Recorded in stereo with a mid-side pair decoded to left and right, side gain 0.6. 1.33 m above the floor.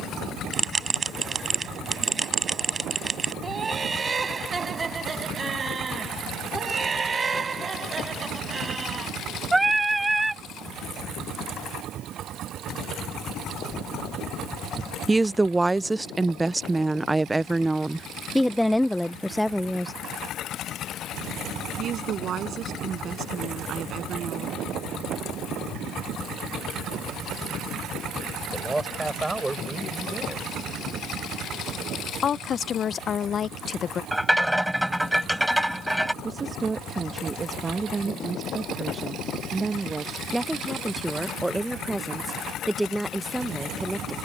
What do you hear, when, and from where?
0.5 s a bell: 25° right
3.4 s laughter: 25° right
9.5 s singing: 10° right
13.7 s a whoosh: 30° right
15.1 s a woman speaking: 10° right
18.4 s a woman speaking: 5° left
21.8 s a woman speaking: 45° right
28.5 s a man speaking: 10° right
32.2 s a woman speaking: 40° left
34.1 s a rattle: straight ahead
36.2 s a woman speaking: 25° right
40.3 s a woman speaking: 5° right